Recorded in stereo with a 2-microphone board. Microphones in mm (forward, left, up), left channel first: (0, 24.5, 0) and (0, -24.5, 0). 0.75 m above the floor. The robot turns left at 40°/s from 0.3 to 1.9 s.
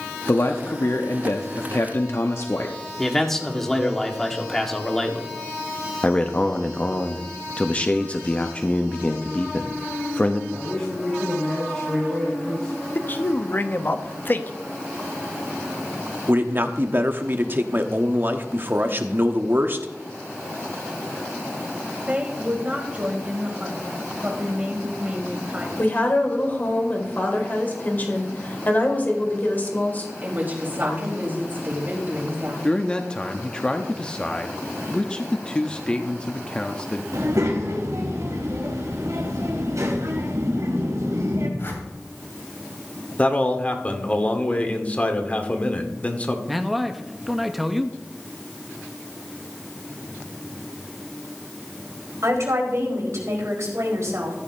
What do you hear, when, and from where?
0.3 s a man speaking: 125° left, 0.8 m; by 2.8 s 60° left, 0.8 m
3.0 s a man speaking: 5° left (ahead or behind), 1.7 m
6.0 s a man speaking: 25° left (ahead or behind), 0.8 m
10.5 s a man speaking: 20° left (ahead or behind), 6.5 m
12.9 s a man speaking: 40° left (ahead or behind), 0.9 m
16.3 s a man speaking: 40° right (ahead or behind), 1.0 m
22.1 s a woman speaking: 25° right (ahead or behind), 3 m
25.8 s a woman speaking: 35° left (ahead or behind), 2.5 m
30.2 s a woman speaking: 35° right (ahead or behind), 4 m
32.6 s a man speaking: 20° left (ahead or behind), 0.8 m
37.1 s a child speaking: 80° right, 3.5 m
41.6 s a whoosh: 50° left (ahead or behind), 2.5 m
43.2 s a man speaking: 25° left (ahead or behind), 1.6 m
46.5 s a man speaking: centre (ahead or behind), 0.9 m
52.2 s a woman speaking: 70° right (ahead or behind), 4.5 m